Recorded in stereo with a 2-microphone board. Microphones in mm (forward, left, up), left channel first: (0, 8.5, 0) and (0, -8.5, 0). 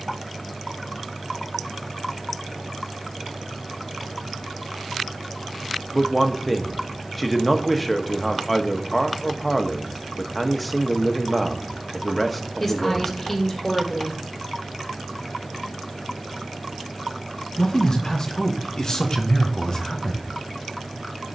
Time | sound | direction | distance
5.9 | a man speaking | centre (ahead or behind) | 1.0 m
12.6 | a woman speaking | 15° left (ahead or behind) | 1.5 m
17.6 | a man speaking | 40° left (ahead or behind) | 1.1 m